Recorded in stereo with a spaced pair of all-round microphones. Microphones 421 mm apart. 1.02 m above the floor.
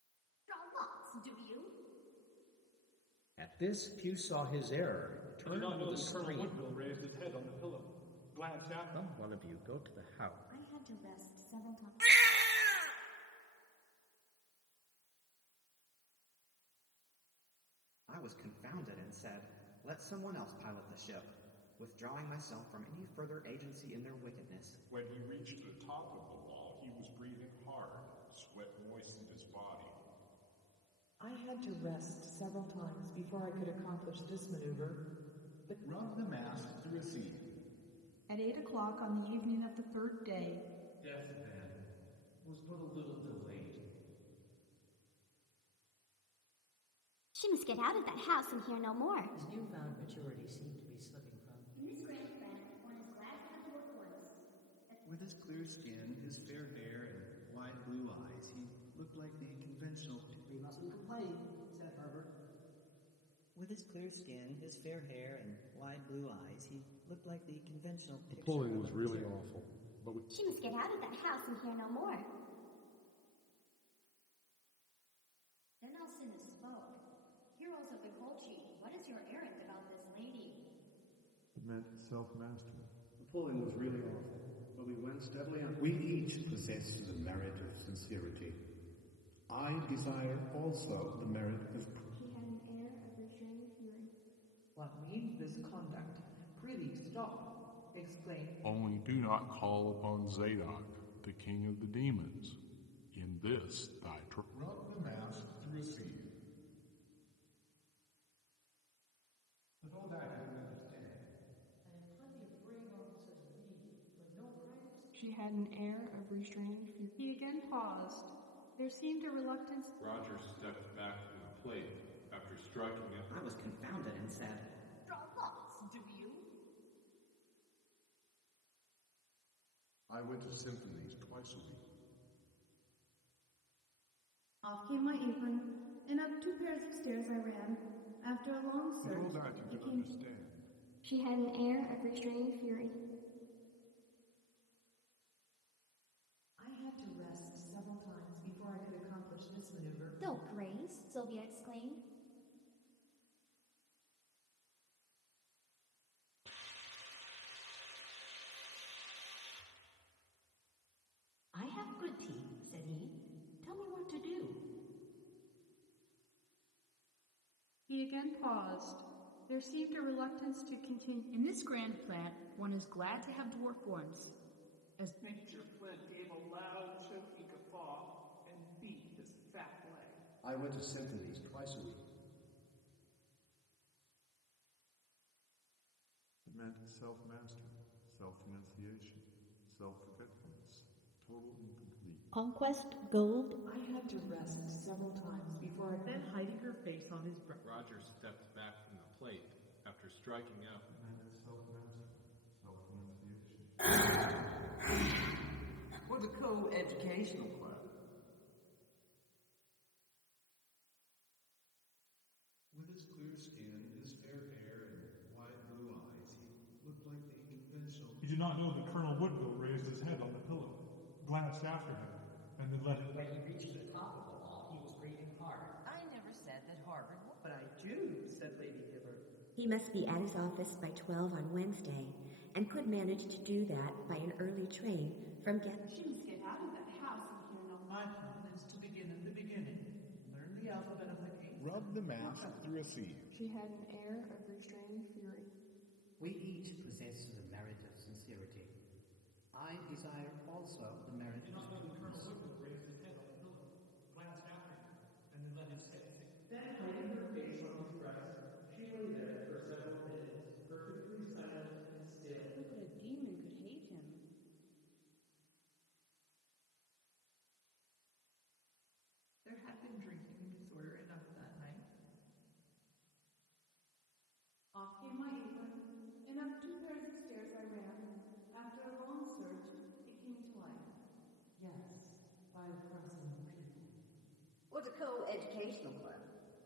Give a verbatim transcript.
At this, Pew saw his error, turned to the street. Woodville raised his head on the pillow, glanced out. Come, one of you, go to the house. I had to rest several times. I was confounded and said, "Let someone else pilot the ship," withdrawing myself from any further agency in their wickedness. When he reached the top of the wall, he was breathing hard. Sweat moistened his body. I had to rest several times before I could accomplish this maneuver. But run the mast through a seam. At eight o'clock on the evening of the third day, deathbed was but a little delayed. She must get out of that house and hear no more. His newfound maturity seemed to be slipping from him. In this great friend, one is glad to have worked once. With his clear skin, his fair hair, and wide blue eyes, he looked like the conventional... We mustn't complain, said Herbert. With his clear skin, his fair hair, and wide blue eyes, he looked like the conventional picture. The pulling was really awful. But we... She must get out of that house and hear no more. Then Alcinous spoke. Heroes of the Colchi, what is your errand about this lady? It meant self-mastery. The pulling was really awful, but we went steadily on. We each possess the merit of sincerity. I desire also the merit of... He had an air of restrained fury. What means this conduct? Prithee, stop, exclaimed. Only do not call upon Zadok, the king of the demons. In this thy... Tr- Run the mast through a seam. With all that, I don't understand. I have plenty of brave officers in need, but no ranks. She had an air of restrained fury. He again paused. There seemed a reluctance. Roger stepped back from the plate after striking it. I was confounded and said, "Draw lots, do you?" I went to symphonies twice a week. Off came my apron, and up two pairs of stairs I ran. After a long search, all that you can understand. She had an air of restrained fury. I had to rest several times before I could accomplish this maneuver. They'll graze, Sylvia exclaimed. I have good tea, said he. Tell me what to do. He again paused. There seemed a reluctance to continue. In this grand plant, one is glad to have dwarf ones. As Major Flint gave a loud, choking guffaw and beat his fat leg. I went to symphonies twice a week. It meant self-mastery, self-renunciation, self-forgetfulness, total incomplete. Conquest, gold. I had to rest several times before I then hiding her face on his breast. Roger stepped back from the plate after striking out. It meant self-mastery, self-renunciation. For the co-educational club. With his clear skin, his fair hair, and wide blue eyes, he looked like the conventional... He did not know that Colonel Woodville raised his head on the pillow, glanced after him, and then let it... When he reached the top of the wall, he was breathing hard. I never said that Harvard... But I do, said Lady Hibbert. He must be at his office by twelve on Wednesday, and could manage to do that by an early train from Get... She must get out of that house and hear no... My plan is to begin at the beginning. Learn the alphabet of the king. Rub the mast through a sieve. She had an air of restrained fury. We each possess the merit of sincerity. I desire also the merit of... Colonel Woodville raised his head on the pillow, glanced after him, and then let his head sink. Then laying her face on his breast, she lay there for several minutes, perfectly silent and still. Who but a demon could hate him? There had been drinking disorder enough that night. Off came my apron, and up two pairs of stairs I ran. After a long search, it came to light. Yes, by oppressing people. Or the co-educational club.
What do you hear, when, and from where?
0.5 s a woman speaking: 55° left (ahead or behind), 1.4 m
3.4 s a man speaking: 25° left (ahead or behind), 0.7 m
5.5 s a man speaking: 5° left (ahead or behind), 1.8 m
8.9 s a man speaking: 30° right (ahead or behind), 0.5 m
10.5 s a woman speaking: 55° left (ahead or behind), 1.6 m
12.0 s a baby crying: 25° right (ahead or behind), 0.6 m
18.1 s a man speaking: 20° right (ahead or behind), 1.1 m
24.9 s a man speaking: 55° right (ahead or behind), 1.5 m
31.2 s a woman speaking: 15° left (ahead or behind), 3.5 m
35.8 s a man speaking: 30° left (ahead or behind), 1.6 m
38.3 s a woman speaking: 50° right (ahead or behind), 1.1 m
41.0 s a woman speaking: 30° left (ahead or behind), 5.5 m
47.4 s a woman speaking: 45° left (ahead or behind), 0.5 m
49.3 s a man speaking: centre (ahead or behind), 2.5 m
51.7 s a woman speaking: 80° right, 4 m
55.0 s a man speaking: 30° left (ahead or behind), 1.9 m
60.5 s a man speaking: 50° left (ahead or behind), 2.5 m
63.6 s a man speaking: 15° left (ahead or behind), 0.8 m
68.3 s a man speaking: 10° left (ahead or behind), 0.5 m
70.3 s a woman speaking: 65° left (ahead or behind), 1.1 m
75.8 s a woman speaking: 70° right (ahead or behind), 2.5 m
81.6 s a man speaking: 40° right (ahead or behind), 0.5 m
83.2 s a man speaking: 20° left (ahead or behind), 1.9 m
85.8 s a man speaking: 20° left (ahead or behind), 1.6 m
92.1 s a woman speaking: 40° left (ahead or behind), 1.2 m
94.8 s a woman speaking: 10° left (ahead or behind), 3 m
98.6 s a man speaking: 55° left (ahead or behind), 0.5 m
104.5 s a man speaking: 85° left, 4 m
109.8 s a man speaking: 75° left (ahead or behind), 4.5 m
111.8 s a man speaking: 5° left (ahead or behind), 6.5 m
115.1 s a woman speaking: 45° right (ahead or behind), 0.7 m
117.2 s a woman speaking: 45° left (ahead or behind), 1.1 m
120.0 s a man speaking: 30° left (ahead or behind), 2.5 m
123.3 s a man speaking: 25° right (ahead or behind), 1.5 m
125.1 s a woman speaking: 80° left, 1.3 m
130.1 s a man speaking: 35° left (ahead or behind), 1.4 m
134.6 s a woman speaking: 30° right (ahead or behind), 2 m
139.0 s a man speaking: 50° right (ahead or behind), 0.7 m
141.0 s a woman speaking: 50° right (ahead or behind), 1.3 m
146.6 s a woman speaking: 35° left (ahead or behind), 4 m
150.2 s a woman speaking: centre (ahead or behind), 0.6 m
156.4 s a hiss: 15° right (ahead or behind), 2 m
161.5 s a woman speaking: 5° left (ahead or behind), 2.5 m
167.9 s a woman speaking: 35° left (ahead or behind), 0.9 m
171.3 s a woman speaking: 45° right (ahead or behind), 0.6 m
175.2 s a woman speaking: 10° right (ahead or behind), 2.5 m
180.4 s a man speaking: 10° left (ahead or behind), 1.9 m
186.5 s a man speaking: 40° left (ahead or behind), 1.0 m
192.3 s a woman speaking: 15° right (ahead or behind), 0.5 m
193.7 s a woman speaking: 40° left (ahead or behind), 3 m
196.1 s a woman speaking: 30° right (ahead or behind), 0.7 m
197.6 s a man speaking: 30° right (ahead or behind), 0.9 m
200.9 s a man speaking: 80° right, 5.5 m
203.8 s a gasp: 25° left (ahead or behind), 1.7 m
206.1 s a woman speaking: 55° left (ahead or behind), 1.3 m
212.7 s a man speaking: 25° right (ahead or behind), 4.5 m
218.2 s a man speaking: 65° left (ahead or behind), 0.8 m
223.1 s a man speaking: 25° left (ahead or behind), 4.5 m
225.8 s a woman speaking: 65° right (ahead or behind), 1.0 m
227.4 s a woman speaking: 65° right (ahead or behind), 1.5 m
229.6 s a woman speaking: 25° right (ahead or behind), 0.8 m
235.9 s a woman speaking: 50° right (ahead or behind), 3 m
237.9 s a woman speaking: 75° left (ahead or behind), 2.5 m
241.6 s a man speaking: 20° left (ahead or behind), 0.6 m
243.3 s a woman speaking: 10° left (ahead or behind), 1.0 m
246.2 s a man speaking: 20° right (ahead or behind), 1.4 m
251.4 s a man speaking: 40° right (ahead or behind), 6.5 m
256.5 s a woman speaking: 30° right (ahead or behind), 6 m
262.6 s a woman speaking: 15° left (ahead or behind), 1.4 m
269.4 s a woman speaking: 35° left (ahead or behind), 2.5 m
274.7 s a woman speaking: 15° left (ahead or behind), 4.5 m
281.6 s a woman speaking: 80° left, 3.5 m
284.7 s a woman speaking: 10° right (ahead or behind), 2.5 m